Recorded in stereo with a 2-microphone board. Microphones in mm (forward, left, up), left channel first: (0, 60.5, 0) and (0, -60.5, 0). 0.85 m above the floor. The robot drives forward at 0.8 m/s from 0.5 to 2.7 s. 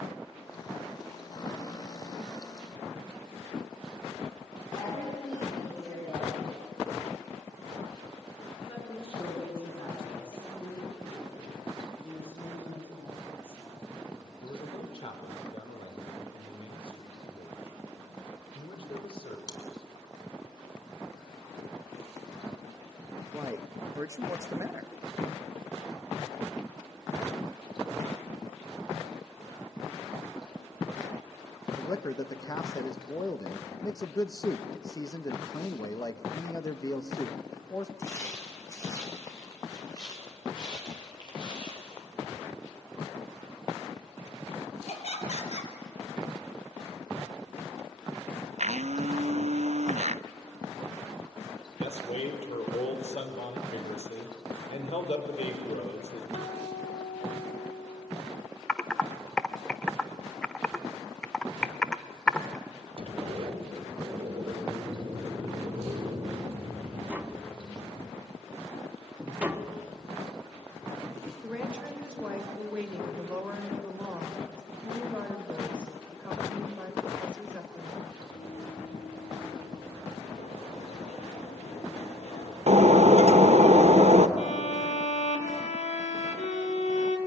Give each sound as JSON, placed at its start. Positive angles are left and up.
{"t": 4.7, "sound": "a woman speaking", "side_deg": 35, "distance_m": 8.5}
{"t": 8.6, "sound": "a woman speaking", "side_deg": 50, "distance_m": 9.0}
{"t": 14.4, "sound": "a man speaking", "side_deg": 50, "distance_m": 3.5}
{"t": 19.5, "sound": "chewing", "side_deg": 35, "distance_m": 2.0}
{"t": 23.3, "sound": "a man speaking", "side_deg": -25, "distance_m": 0.9}
{"t": 31.8, "sound": "a man speaking", "side_deg": 30, "distance_m": 1.1}
{"t": 38.0, "sound": "footsteps", "side_deg": 20, "distance_m": 5.0}
{"t": 44.9, "sound": "laughter", "side_deg": 65, "distance_m": 4.0}
{"t": 48.6, "sound": "a blender", "side_deg": -70, "distance_m": 0.5}
{"t": 51.8, "sound": "a man speaking", "side_deg": 60, "distance_m": 3.5}
{"t": 56.3, "sound": "a guitar", "side_deg": 60, "distance_m": 3.0}
{"t": 58.7, "sound": "typing on a keyboard", "side_deg": 5, "distance_m": 0.8}
{"t": 63.0, "sound": "a sliding door", "side_deg": -50, "distance_m": 3.5}
{"t": 67.1, "sound": "tapping", "side_deg": -10, "distance_m": 1.3}
{"t": 71.4, "sound": "a woman speaking", "side_deg": -10, "distance_m": 4.0}
{"t": 78.3, "sound": "running footsteps", "side_deg": 80, "distance_m": 6.0}
{"t": 82.7, "sound": "breaking glass", "side_deg": -65, "distance_m": 1.2}
{"t": 84.4, "sound": "a violin", "side_deg": 75, "distance_m": 2.0}